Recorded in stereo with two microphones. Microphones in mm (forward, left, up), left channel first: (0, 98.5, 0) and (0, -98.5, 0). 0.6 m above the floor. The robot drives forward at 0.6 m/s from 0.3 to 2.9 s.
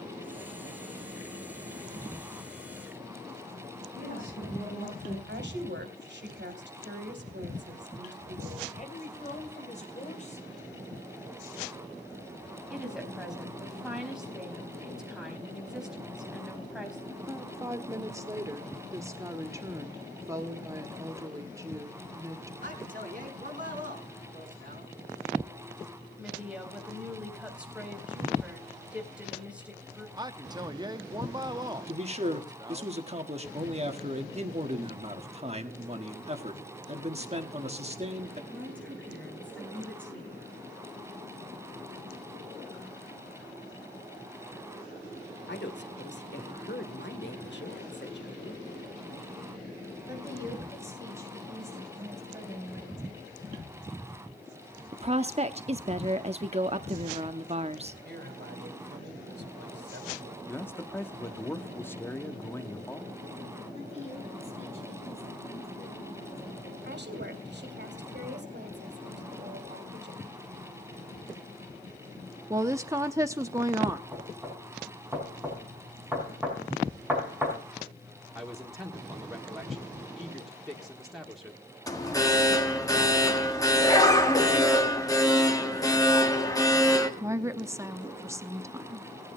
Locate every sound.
4.0 s a woman speaking: 45° left (ahead or behind), 8 m
5.3 s a woman speaking: 65° right (ahead or behind), 3 m
8.8 s a woman speaking: 35° left (ahead or behind), 3.5 m
12.7 s a woman speaking: 5° right (ahead or behind), 4.5 m
17.2 s a woman speaking: 15° right (ahead or behind), 1.7 m
22.6 s a man speaking: 45° right (ahead or behind), 5 m
26.2 s a woman speaking: 5° right (ahead or behind), 3.5 m
30.2 s a man speaking: 20° right (ahead or behind), 0.5 m
31.9 s a man speaking: 35° right (ahead or behind), 1.4 m
38.5 s a woman speaking: 5° left (ahead or behind), 8.5 m
45.5 s a woman speaking: 70° left (ahead or behind), 1.5 m
50.1 s a woman speaking: 15° right (ahead or behind), 8 m
54.9 s a woman speaking: 35° right (ahead or behind), 0.6 m
58.0 s a man speaking: 65° right (ahead or behind), 2.5 m
60.5 s a man speaking: 10° left (ahead or behind), 0.9 m
63.7 s a woman speaking: 30° left (ahead or behind), 9.5 m
66.8 s a woman speaking: 65° right (ahead or behind), 2 m
72.5 s a woman speaking: 15° right (ahead or behind), 0.6 m
74.1 s knocking: 10° right (ahead or behind), 5 m
78.3 s a man speaking: centre (ahead or behind), 1.6 m
81.9 s an alarm: 20° left (ahead or behind), 1.7 m
87.2 s a woman speaking: 15° right (ahead or behind), 0.7 m